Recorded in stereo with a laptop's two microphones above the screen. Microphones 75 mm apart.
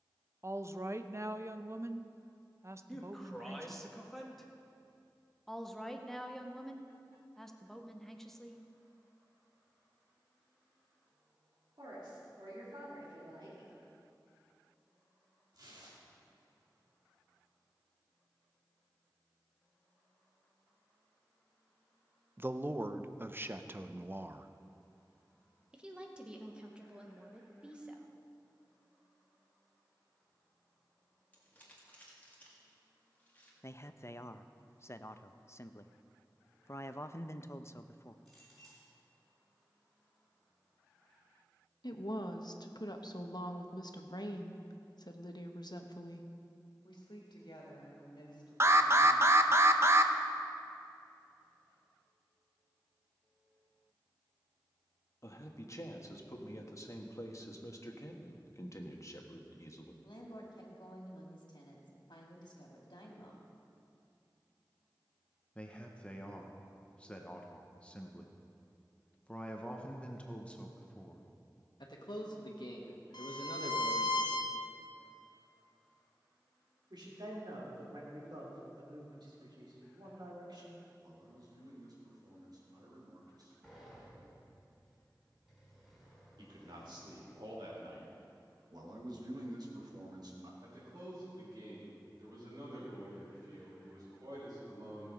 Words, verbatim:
"All's right now, young woman?" asked the You boatman cry, anxiously. sycophant! "All's right now, young woman?" asked the boatman anxiously. Horace, or your father, if you like. The Lord of Chateau Noir. If you like to be uncomfortable and morbid, be so. Mayhap they are, said Otto, simply, for I have often been told so before. It was to put up so long with Mister Vrain, said Lydia resentfully. We sleep together in the midst of the A happy chance has put me at the same place as Mister Kane, continued Shepherd easily. Landlord kept going among his tenants and finally discovered the dynamo. Mayhap they are, said Otto, simply, for I have often been told so before. At the close of the game, there was another boy. We should then note that when we look that the movement is produced in one direction. While I was viewing this performance, I remarked as to... He could not sleep all that night. While I was viewing this performance, I... At the close of the game, there was another boy in the field who was quite as glum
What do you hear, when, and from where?
0.4 s a woman speaking: 40° right (ahead or behind), 0.6 m
2.9 s a man speaking: centre (ahead or behind), 1.8 m
5.5 s a woman speaking: 5° left (ahead or behind), 0.7 m
11.8 s a woman speaking: 75° right (ahead or behind), 3 m
15.5 s tearing paper: 60° right (ahead or behind), 3 m
22.4 s a man speaking: 30° right (ahead or behind), 0.6 m
25.7 s a woman speaking: 15° right (ahead or behind), 1.0 m
31.3 s crumpling: 20° left (ahead or behind), 1.7 m
33.6 s a man speaking: 35° left (ahead or behind), 0.6 m
38.2 s a clink: 5° left (ahead or behind), 5 m
41.8 s a woman speaking: 65° left (ahead or behind), 0.9 m
46.8 s a woman speaking: 75° left (ahead or behind), 1.8 m
48.6 s an alarm: 35° right (ahead or behind), 0.6 m
55.2 s a man speaking: 40° left (ahead or behind), 1.4 m
60.0 s a woman speaking: 80° left, 2.0 m
65.5 s a man speaking: 15° left (ahead or behind), 1.0 m
71.8 s a man speaking: 70° left (ahead or behind), 1.3 m
73.1 s a violin: 65° left (ahead or behind), 0.8 m
76.9 s a man speaking: 70° right (ahead or behind), 3 m
81.0 s a man speaking: 60° right (ahead or behind), 4 m
83.6 s a sliding door: 5° right (ahead or behind), 4 m
86.4 s a man speaking: 75° right (ahead or behind), 3 m
88.7 s a man speaking: 60° right (ahead or behind), 1.7 m
90.6 s a man speaking: 50° right (ahead or behind), 5 m